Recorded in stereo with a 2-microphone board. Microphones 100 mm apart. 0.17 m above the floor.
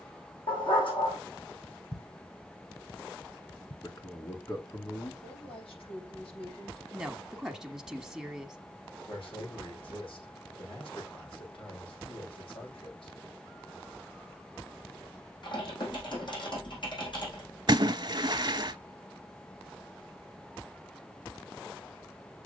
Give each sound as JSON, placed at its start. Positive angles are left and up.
{"t": 0.5, "sound": "a dog barking", "side_deg": 60, "distance_m": 4.5}
{"t": 1.9, "sound": "a thud", "side_deg": 80, "distance_m": 2.5}
{"t": 3.8, "sound": "a man speaking", "side_deg": 35, "distance_m": 2.5}
{"t": 5.2, "sound": "a woman speaking", "side_deg": 65, "distance_m": 8.0}
{"t": 6.9, "sound": "a woman speaking", "side_deg": -5, "distance_m": 1.2}
{"t": 9.1, "sound": "a man speaking", "side_deg": 60, "distance_m": 7.5}
{"t": 15.4, "sound": "typing on a keyboard", "side_deg": 50, "distance_m": 3.5}
{"t": 17.7, "sound": "a splash", "side_deg": -50, "distance_m": 0.6}